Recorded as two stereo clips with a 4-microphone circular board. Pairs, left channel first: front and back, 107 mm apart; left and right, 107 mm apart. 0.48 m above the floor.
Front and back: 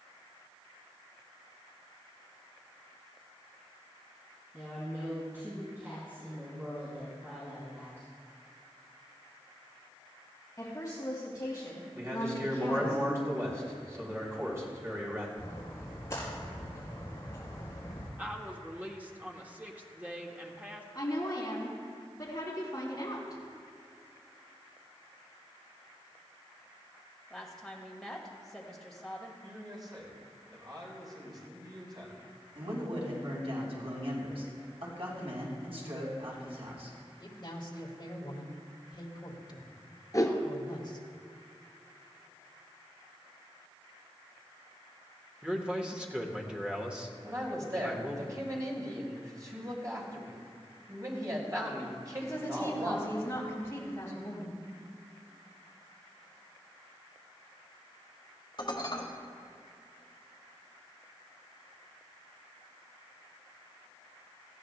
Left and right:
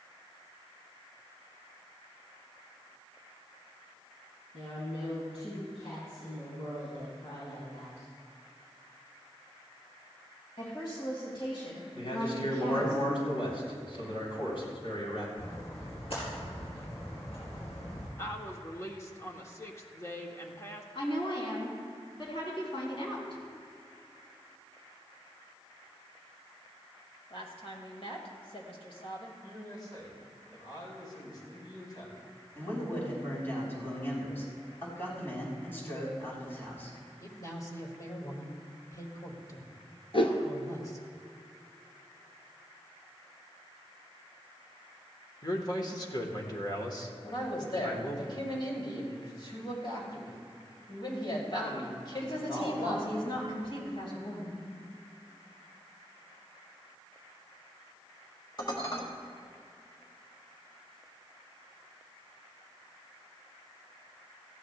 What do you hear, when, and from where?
4.5 s a woman speaking: 110° left, 4 m
10.6 s a woman speaking: 55° left, 2.5 m
11.9 s a man speaking: 120° left, 3.5 m
15.4 s a splash: 60° left, 5 m
18.2 s a woman speaking: 120° left, 1.2 m
20.9 s a woman speaking: 55° left, 4 m
27.3 s a woman speaking: 85° left, 2.5 m
29.4 s a man speaking: 135° left, 4 m
32.5 s a man speaking: 160° left, 4 m
37.2 s a man speaking: 35° left, 2 m
40.1 s a whoosh: 55° left, 1.3 m
45.4 s a man speaking: 105° left, 1.4 m
47.2 s a man speaking: 125° left, 3 m
52.2 s a woman speaking: 65° left, 4 m
58.6 s dishes clattering: 40° left, 1.6 m